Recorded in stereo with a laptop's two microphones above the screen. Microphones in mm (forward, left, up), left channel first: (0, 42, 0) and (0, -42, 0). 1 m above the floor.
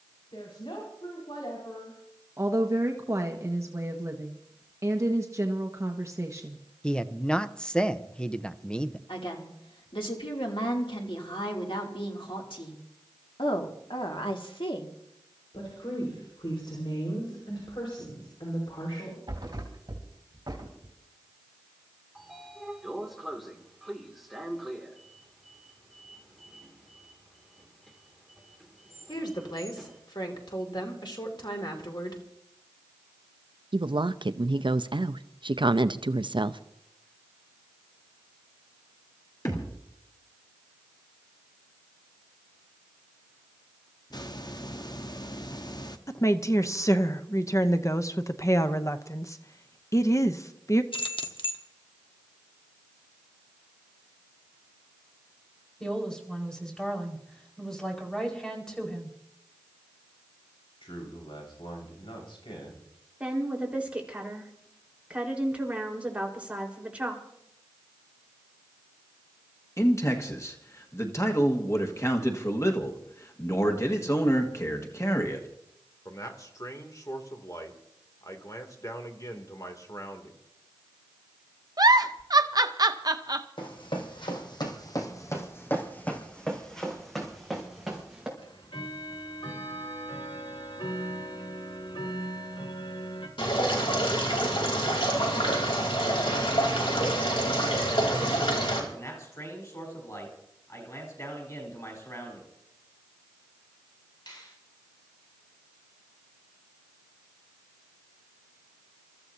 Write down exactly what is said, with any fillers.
There's no proof whatever. Although very quiet in his way of living and in his general conversation. He had not said he did not mean them. Again, the superior man can be high without being haughty. Oh, uh, I see. But grief cleaves to names and persons and the partial. Doors closing. Please stand clear. Here's the place, Frank told them a short time afterward. He will lock it when he goes out, she commented to herself. But my dear sir, returned the ghost with a pale reluctance, it is beautiful. The oldest one was his darling, and was like a right hand to him. True, the last one did not skin. Then, with a biscuit cutter, cut it into rounds about the size of a chalk. In Texas, the title would have counted for little, nor did its owner care to carry it. From that strange source of light, I glanced down again to my surroundings. Source of light, I glanced down again to my surroundings.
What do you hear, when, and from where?
0.3 s a woman speaking: 80° left, 6 m
2.4 s a woman speaking: 35° right (ahead or behind), 1.4 m
6.8 s a man speaking: 10° left (ahead or behind), 0.8 m
9.1 s a woman speaking: 80° left, 2.5 m
13.4 s a woman speaking: 75° left (ahead or behind), 2 m
15.5 s a woman speaking: 70° left (ahead or behind), 4.5 m
19.3 s a thud: 55° right (ahead or behind), 3.5 m
22.1 s a sliding door: centre (ahead or behind), 2.5 m
29.1 s a woman speaking: 60° left (ahead or behind), 2.5 m
33.7 s a woman speaking: 70° right (ahead or behind), 0.6 m
39.5 s a thud: 40° left (ahead or behind), 2.5 m
44.1 s a hiss: 50° left (ahead or behind), 0.9 m
46.1 s a woman speaking: 35° left (ahead or behind), 0.8 m
50.9 s keys jangling: 80° left, 1.2 m
55.8 s a woman speaking: 10° left (ahead or behind), 5 m
60.8 s a man speaking: 75° left (ahead or behind), 7 m
63.2 s a woman speaking: 15° right (ahead or behind), 4.5 m
69.8 s a man speaking: 35° left (ahead or behind), 1.5 m
76.0 s a man speaking: 40° left (ahead or behind), 2.5 m
81.8 s a giggle: 50° right (ahead or behind), 0.7 m
83.6 s running footsteps: 75° left (ahead or behind), 3 m; by 88.3 s 10° right (ahead or behind), 6 m
88.4 s ticking: 85° left, 2.5 m
93.4 s dripping: 85° left, 3.5 m
98.9 s a man speaking: 40° left (ahead or behind), 4 m
104.3 s a finger snap: 55° left (ahead or behind), 7 m